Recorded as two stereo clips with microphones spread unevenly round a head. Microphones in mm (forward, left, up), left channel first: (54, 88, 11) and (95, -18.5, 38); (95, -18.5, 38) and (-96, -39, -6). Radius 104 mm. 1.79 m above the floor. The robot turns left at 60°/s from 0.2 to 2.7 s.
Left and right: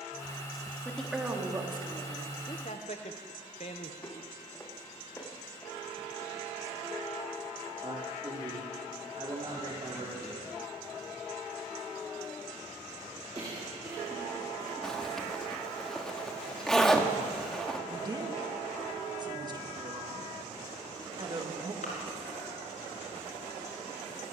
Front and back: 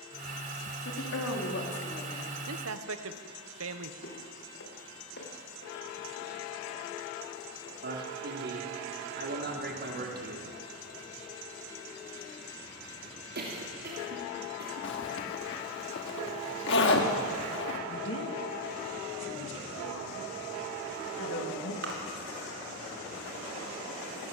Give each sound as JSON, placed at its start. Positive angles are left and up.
{"t": 0.8, "sound": "a woman speaking", "azimuth_deg": 30, "distance_m": 4.0}
{"t": 2.5, "sound": "a man speaking", "azimuth_deg": 180, "distance_m": 1.5}
{"t": 4.0, "sound": "footsteps", "azimuth_deg": 40, "distance_m": 6.5}
{"t": 7.8, "sound": "a man speaking", "azimuth_deg": -135, "distance_m": 5.0}
{"t": 13.3, "sound": "a cough", "azimuth_deg": -135, "distance_m": 4.0}
{"t": 14.8, "sound": "a zipper", "azimuth_deg": 20, "distance_m": 2.5}
{"t": 17.9, "sound": "a woman speaking", "azimuth_deg": -20, "distance_m": 3.5}
{"t": 21.8, "sound": "a splash", "azimuth_deg": 145, "distance_m": 3.5}